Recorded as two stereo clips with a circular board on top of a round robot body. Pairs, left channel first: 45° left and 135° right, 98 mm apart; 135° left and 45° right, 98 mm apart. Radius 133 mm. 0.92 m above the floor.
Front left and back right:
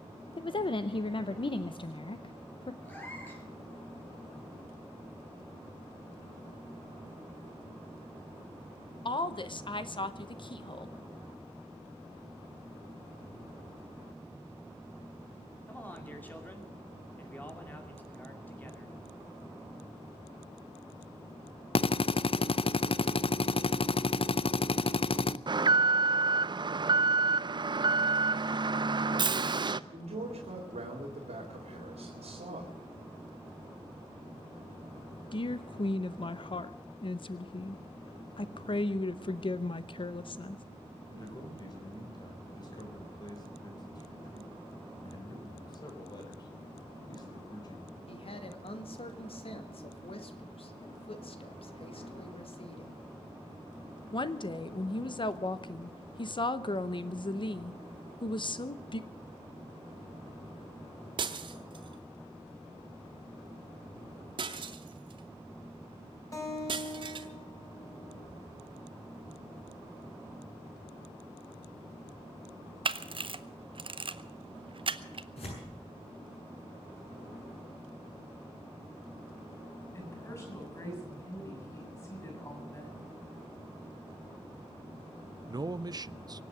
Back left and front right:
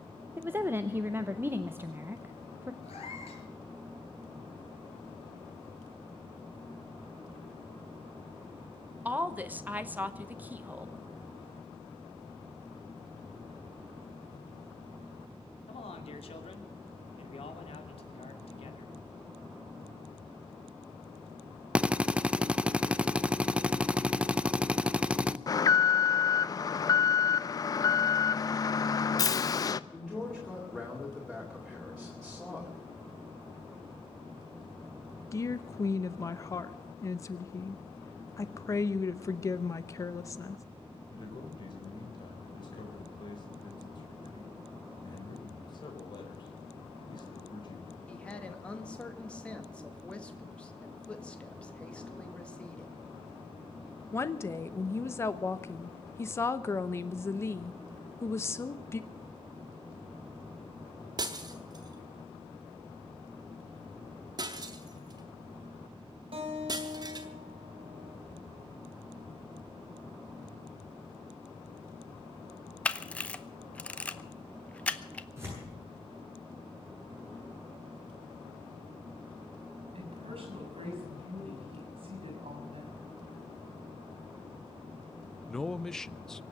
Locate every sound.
0.4 s a woman speaking: 20° left, 0.8 m
2.8 s a cat meowing: 120° left, 4.5 m
9.1 s a woman speaking: 25° left, 1.2 m
15.7 s a man speaking: 120° left, 2.5 m
21.8 s a drill: 35° left, 0.6 m
25.5 s an alarm: 175° right, 0.5 m
29.9 s a man speaking: 140° right, 2.5 m
35.3 s a woman speaking: 80° left, 0.7 m
41.1 s a man speaking: 95° left, 4 m
48.1 s a woman speaking: 60° left, 2 m
54.1 s a woman speaking: 75° left, 1.1 m
61.2 s breaking glass: 95° right, 0.7 m
66.3 s a guitar: 15° right, 4 m
72.8 s a camera shutter: 150° right, 1.0 m
75.4 s tearing paper: 20° left, 7.5 m
79.9 s a woman speaking: 15° right, 7 m
85.5 s a man speaking: 140° right, 0.6 m